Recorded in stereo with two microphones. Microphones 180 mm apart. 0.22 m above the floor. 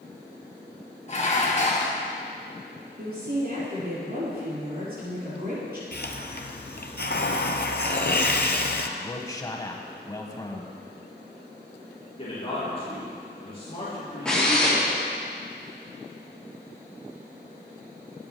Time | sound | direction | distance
1.1 | dishes clattering | 40° left (ahead or behind) | 3 m
3.0 | a woman speaking | 55° right (ahead or behind) | 4.5 m
5.9 | a hiss | 65° left (ahead or behind) | 0.9 m
9.0 | a man speaking | 20° left (ahead or behind) | 1.3 m
12.2 | a man speaking | 35° left (ahead or behind) | 4.5 m
14.2 | a drill | 5° left (ahead or behind) | 4 m